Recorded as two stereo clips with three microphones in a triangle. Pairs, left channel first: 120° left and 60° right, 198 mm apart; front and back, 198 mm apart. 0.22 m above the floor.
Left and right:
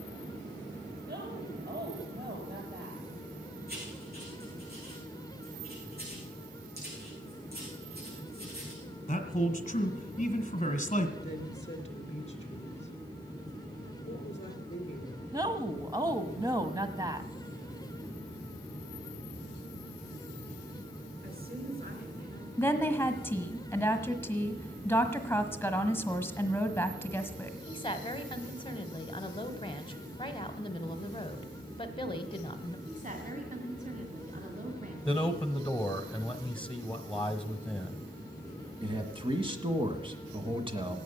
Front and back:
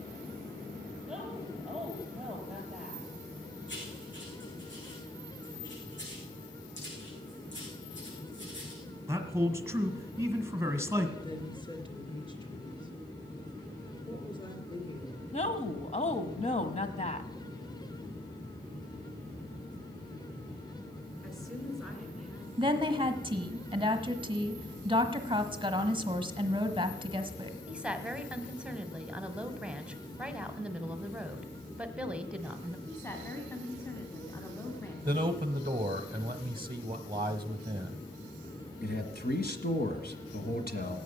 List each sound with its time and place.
1.1 s a woman speaking: 90° right, 5 m
3.7 s writing: 20° right, 6.5 m
9.1 s a man speaking: 115° left, 1.5 m
11.2 s a woman speaking: 65° left, 3 m
15.3 s a woman speaking: straight ahead, 1.2 m
21.2 s a woman speaking: 90° right, 3.5 m
22.6 s a woman speaking: straight behind, 1.2 m
27.7 s a woman speaking: 105° left, 1.2 m
32.9 s a woman speaking: 75° right, 1.9 m
35.0 s a man speaking: 165° right, 1.0 m
38.8 s a man speaking: 5° right, 1.8 m